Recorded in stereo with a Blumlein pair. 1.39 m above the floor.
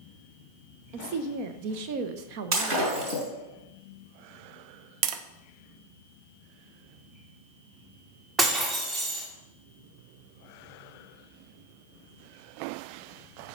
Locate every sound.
0.9 s a woman speaking: 45° right, 0.9 m
2.5 s breaking glass: 45° right, 4 m
5.0 s tapping: 40° right, 0.6 m
8.4 s breaking glass: 20° right, 1.7 m